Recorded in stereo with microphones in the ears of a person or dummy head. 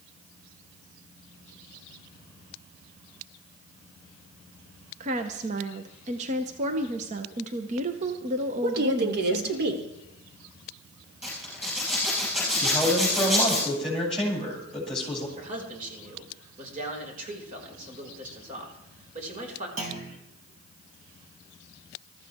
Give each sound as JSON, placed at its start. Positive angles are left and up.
{"t": 5.0, "sound": "a woman speaking", "side_deg": -45, "distance_m": 0.8}
{"t": 8.6, "sound": "a woman speaking", "side_deg": -60, "distance_m": 2.5}
{"t": 11.2, "sound": "a zipper", "side_deg": -5, "distance_m": 5.0}
{"t": 12.6, "sound": "a man speaking", "side_deg": 0, "distance_m": 6.0}
{"t": 15.4, "sound": "a man speaking", "side_deg": -50, "distance_m": 4.0}
{"t": 19.8, "sound": "a clunk", "side_deg": -50, "distance_m": 4.0}